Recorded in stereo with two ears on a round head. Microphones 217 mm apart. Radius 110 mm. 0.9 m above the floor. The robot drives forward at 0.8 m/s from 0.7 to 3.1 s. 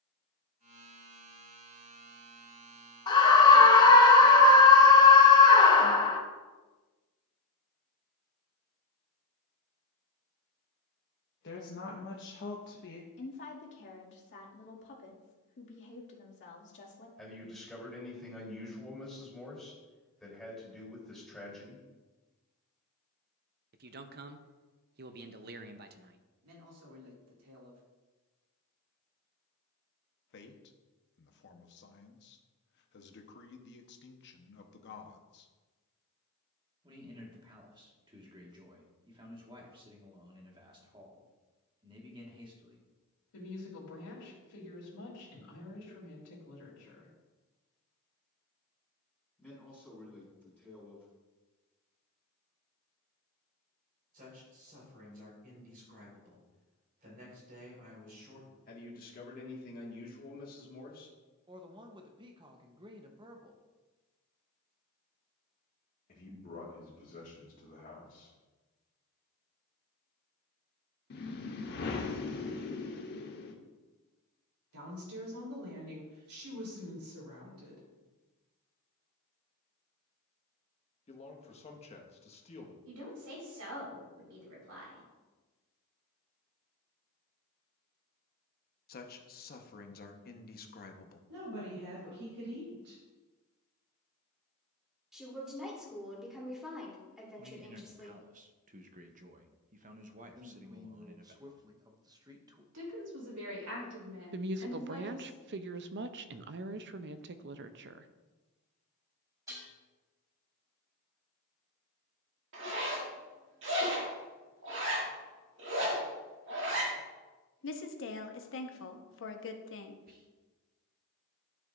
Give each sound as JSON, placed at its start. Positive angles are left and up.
{"t": 3.1, "sound": "a scream", "side_deg": 20, "distance_m": 0.9}
{"t": 11.4, "sound": "a woman speaking", "side_deg": 50, "distance_m": 1.0}
{"t": 13.2, "sound": "a woman speaking", "side_deg": 55, "distance_m": 2.0}
{"t": 17.2, "sound": "a man speaking", "side_deg": 0, "distance_m": 3.0}
{"t": 23.7, "sound": "a man speaking", "side_deg": -45, "distance_m": 0.7}
{"t": 26.4, "sound": "a man speaking", "side_deg": -75, "distance_m": 2.5}
{"t": 30.3, "sound": "a man speaking", "side_deg": 50, "distance_m": 0.9}
{"t": 36.8, "sound": "a man speaking", "side_deg": -20, "distance_m": 1.6}
{"t": 43.3, "sound": "a woman speaking", "side_deg": 85, "distance_m": 2.5}
{"t": 49.4, "sound": "a man speaking", "side_deg": 5, "distance_m": 4.0}
{"t": 54.1, "sound": "a man speaking", "side_deg": -40, "distance_m": 4.5}
{"t": 58.7, "sound": "a man speaking", "side_deg": 40, "distance_m": 1.7}
{"t": 61.5, "sound": "a man speaking", "side_deg": -20, "distance_m": 0.8}
{"t": 66.1, "sound": "a man speaking", "side_deg": 35, "distance_m": 1.7}
{"t": 71.1, "sound": "a whoosh", "side_deg": 45, "distance_m": 0.9}
{"t": 74.7, "sound": "a woman speaking", "side_deg": -75, "distance_m": 3.0}
{"t": 81.1, "sound": "a man speaking", "side_deg": 30, "distance_m": 1.3}
{"t": 82.8, "sound": "a woman speaking", "side_deg": -75, "distance_m": 4.0}
{"t": 88.9, "sound": "a man speaking", "side_deg": 45, "distance_m": 1.0}
{"t": 91.3, "sound": "a woman speaking", "side_deg": -80, "distance_m": 2.5}
{"t": 95.1, "sound": "a woman speaking", "side_deg": 0, "distance_m": 3.0}
{"t": 97.4, "sound": "a man speaking", "side_deg": -35, "distance_m": 0.7}
{"t": 100.3, "sound": "a man speaking", "side_deg": -15, "distance_m": 0.9}
{"t": 102.7, "sound": "a woman speaking", "side_deg": -75, "distance_m": 4.0}
{"t": 104.3, "sound": "a woman speaking", "side_deg": -50, "distance_m": 0.5}
{"t": 109.5, "sound": "dishes clattering", "side_deg": -15, "distance_m": 4.0}
{"t": 112.5, "sound": "a zipper", "side_deg": -55, "distance_m": 1.9}
{"t": 117.6, "sound": "a woman speaking", "side_deg": 60, "distance_m": 1.0}
{"t": 120.1, "sound": "whispering", "side_deg": -40, "distance_m": 1.5}